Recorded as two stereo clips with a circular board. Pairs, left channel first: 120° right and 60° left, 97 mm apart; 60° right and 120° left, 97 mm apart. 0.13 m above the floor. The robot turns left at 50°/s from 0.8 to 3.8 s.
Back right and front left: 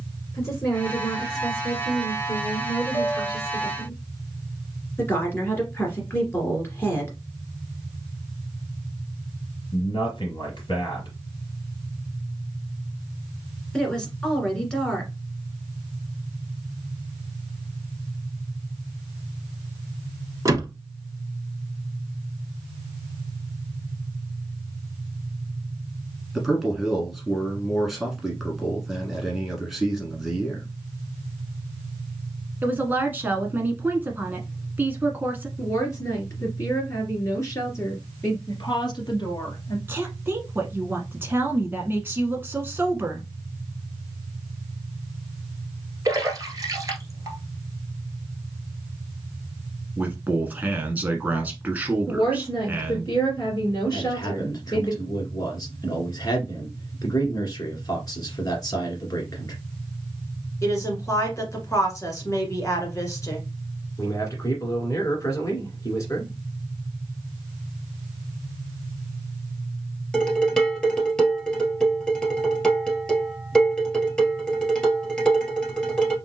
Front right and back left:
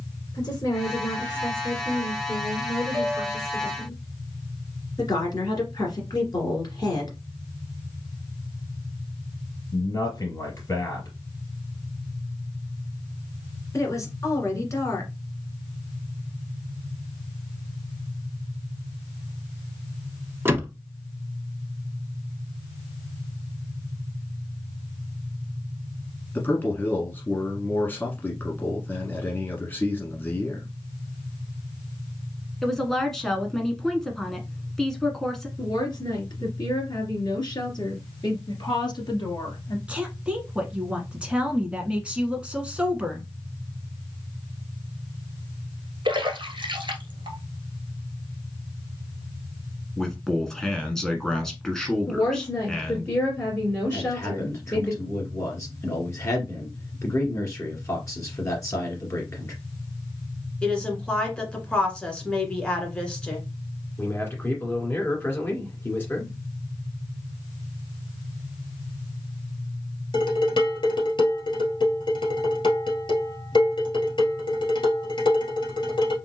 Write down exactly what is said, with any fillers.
Princess Mary did not express her opinion clearly, nor did the Countess forgive him. The gardener had a perfectly bald head. Nothing like that. But it was already dark. The purple hills were more softly purple than at any other season of the year. It was a large shell with many points upon it. These were coarse. Towards night, the fear of having no shelter made me paused at the door. And can't think what you want to tell me that makes you look so sober. With both hands, I grasped her shoulders. Towards night, the fear of having no shelter happened. Trumpeton Wood was, and always had been, the great nursery of foxes for that side of the Brake Country. It is implied that the process may be atavistic. We may have to creep a little nearer presently, he whispered.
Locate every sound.
0.3 s a woman speaking: 85° right, 1.9 m; by 3.9 s 125° left, 1.9 m
2.9 s a piano: 120° right, 1.0 m; by 3.5 s 150° right, 1.0 m
5.0 s a woman speaking: 65° right, 2.0 m
9.7 s a man speaking: 100° right, 3 m
13.7 s a woman speaking: 45° right, 1.7 m
20.4 s a door slam: 75° left, 1.2 m
26.4 s a man speaking: 25° right, 1.2 m
32.6 s a woman speaking: 20° left, 1.1 m
35.6 s a woman speaking: 75° right, 2.5 m
38.5 s a woman speaking: 85° right, 1.9 m
39.9 s a woman speaking: 60° left, 1.1 m
46.0 s a splash: 105° left, 1.5 m
50.0 s a man speaking: 20° left, 1.1 m
52.1 s a woman speaking: 105° right, 2 m
53.9 s a man speaking: 95° right, 1.9 m
60.6 s a woman speaking: 130° right, 1.8 m
64.0 s a man speaking: 105° right, 1.8 m
70.1 s dishes clattering: 40° right, 1.5 m